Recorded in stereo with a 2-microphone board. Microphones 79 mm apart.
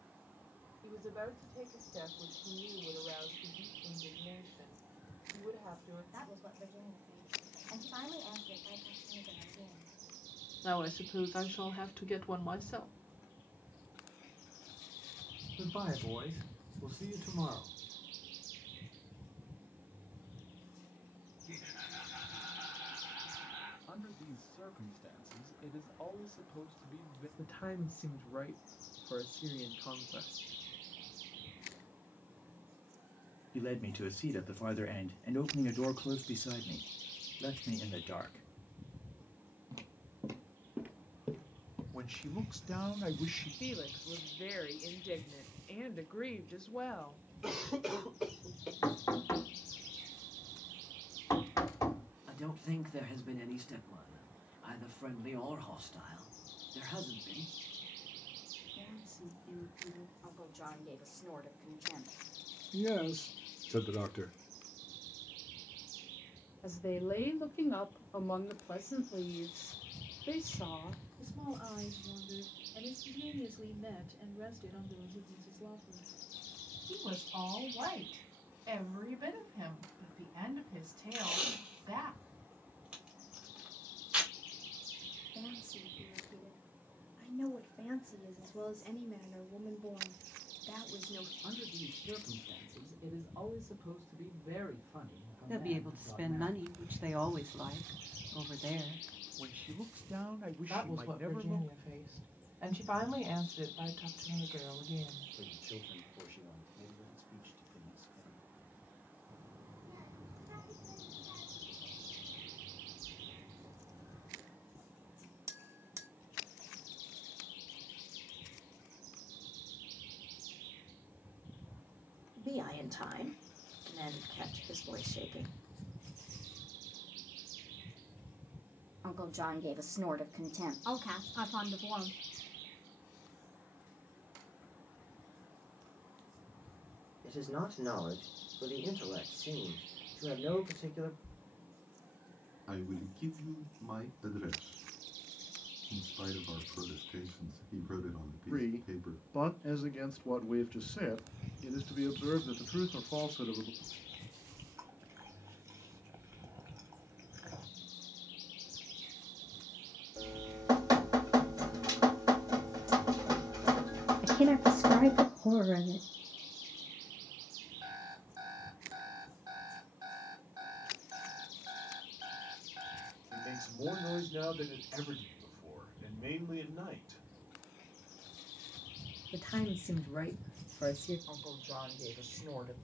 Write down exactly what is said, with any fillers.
He was about to take a step which he knew would arouse the deep indignation. He would have to... That was what Virginia said, and she finally answered it by touching the girl again. Now I suppose I shall have to get one myself. Goodbye, boys. We'll see you tomorrow. Under these circumstances, it is always supposed to be... The time seemed ripe for Assyrian conquest. He led me to a seat at the farther end, and opening a door close beside me, left me in the dark. When she looks down, I wish she... Felix was very indignant, and aggrieved as well. I don't think there has been any stepmother, either friendly or hostile. There hasn't been. Corn soup, he repeated. Uncle John gave a snort of contempt. Yes, said the doctor. As they lay looking up among the pleasant leaves, they saw... The small eyes wandered, and instantaneously met and rested on those of Missus Lockwood. He was all white, every bit of him, but the end of his tail back. Fancy, he repeated. I know what fancy is as well as any man or woman born. That was no... Under these circumstances, it is always supposed to be very funny. They'll be able to spend money, which they always like, over there. When she looks down, I wish that she was might what never Virginia look. Faced, and she finally answered it by touching the girl again. For the children, before she went, made a little speech to Phineas. Be I in time? Demanded Kent, his voice shaking. Uncle John gave a snort of contempt. All cats are fond of warmth. It is not knowledge, for the intellect seems to have no particular... I will give you my address. In spite of our protestations, he wrote it on the piece Three, of paper. But, as against what we have just said, it is to be observed that the truth or falsehood of a book... I cannot describe the horror of it. It makes more noise now than it ever did before, and mainly at night. The time seemed ripe for a serious... Uncle John gave a snort of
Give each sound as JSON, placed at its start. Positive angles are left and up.
{"t": 0.8, "sound": "a woman speaking", "side_deg": -60, "distance_m": 2.0}
{"t": 6.1, "sound": "a woman speaking", "side_deg": -35, "distance_m": 1.4}
{"t": 10.6, "sound": "a woman speaking", "side_deg": 20, "distance_m": 1.1}
{"t": 15.6, "sound": "a man speaking", "side_deg": -25, "distance_m": 1.5}
{"t": 21.5, "sound": "laughter", "side_deg": -35, "distance_m": 1.6}
{"t": 23.9, "sound": "a man speaking", "side_deg": 15, "distance_m": 1.0}
{"t": 27.4, "sound": "a woman speaking", "side_deg": 20, "distance_m": 0.6}
{"t": 33.5, "sound": "a man speaking", "side_deg": 25, "distance_m": 0.7}
{"t": 39.7, "sound": "footsteps", "side_deg": -55, "distance_m": 1.0}
{"t": 41.9, "sound": "a man speaking", "side_deg": -5, "distance_m": 0.6}
{"t": 43.6, "sound": "a woman speaking", "side_deg": 10, "distance_m": 0.5}
{"t": 47.4, "sound": "a cough", "side_deg": -5, "distance_m": 1.2}
{"t": 48.8, "sound": "knocking", "side_deg": 40, "distance_m": 1.3}
{"t": 52.3, "sound": "a man speaking", "side_deg": -15, "distance_m": 1.6}
{"t": 58.8, "sound": "a woman speaking", "side_deg": 5, "distance_m": 1.4}
{"t": 60.2, "sound": "a woman speaking", "side_deg": 0, "distance_m": 1.1}
{"t": 62.7, "sound": "a man speaking", "side_deg": 5, "distance_m": 0.7}
{"t": 66.6, "sound": "a woman speaking", "side_deg": 30, "distance_m": 1.0}
{"t": 71.2, "sound": "a woman speaking", "side_deg": -25, "distance_m": 1.6}
{"t": 76.9, "sound": "a woman speaking", "side_deg": -75, "distance_m": 2.5}
{"t": 81.1, "sound": "tape being pulled", "side_deg": -15, "distance_m": 1.5}
{"t": 85.3, "sound": "a woman speaking", "side_deg": 0, "distance_m": 1.2}
{"t": 91.4, "sound": "a man speaking", "side_deg": -40, "distance_m": 1.7}
{"t": 95.5, "sound": "a woman speaking", "side_deg": -25, "distance_m": 0.9}
{"t": 99.4, "sound": "a man speaking", "side_deg": -20, "distance_m": 0.5}
{"t": 100.7, "sound": "a woman speaking", "side_deg": -25, "distance_m": 1.6}
{"t": 105.4, "sound": "a man speaking", "side_deg": -30, "distance_m": 1.8}
{"t": 109.3, "sound": "a child speaking", "side_deg": -50, "distance_m": 0.9}
{"t": 115.5, "sound": "a bell", "side_deg": -40, "distance_m": 0.9}
{"t": 122.4, "sound": "a woman speaking", "side_deg": -55, "distance_m": 1.8}
{"t": 129.0, "sound": "a woman speaking", "side_deg": -45, "distance_m": 0.8}
{"t": 130.8, "sound": "a woman speaking", "side_deg": -10, "distance_m": 0.7}
{"t": 137.2, "sound": "a man speaking", "side_deg": -20, "distance_m": 1.6}
{"t": 141.2, "sound": "a thud", "side_deg": 20, "distance_m": 0.6}
{"t": 142.7, "sound": "a man speaking", "side_deg": -15, "distance_m": 1.8}
{"t": 148.5, "sound": "a man speaking", "side_deg": 15, "distance_m": 0.9}
{"t": 153.8, "sound": "chewing", "side_deg": -40, "distance_m": 1.1}
{"t": 160.2, "sound": "dripping", "side_deg": -60, "distance_m": 1.5}
{"t": 164.2, "sound": "a woman speaking", "side_deg": -20, "distance_m": 0.7}
{"t": 167.8, "sound": "an alarm clock", "side_deg": -65, "distance_m": 1.7}
{"t": 173.3, "sound": "a man speaking", "side_deg": -60, "distance_m": 2.0}
{"t": 179.3, "sound": "a woman speaking", "side_deg": 30, "distance_m": 0.8}
{"t": 181.3, "sound": "a woman speaking", "side_deg": -40, "distance_m": 1.9}